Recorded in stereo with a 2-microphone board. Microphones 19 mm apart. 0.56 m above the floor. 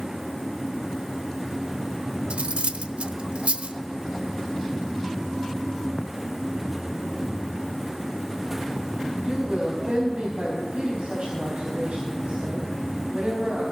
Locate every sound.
2.3 s cutlery clinking: 75° right (ahead or behind), 0.8 m
9.2 s a woman speaking: 75° right (ahead or behind), 4.5 m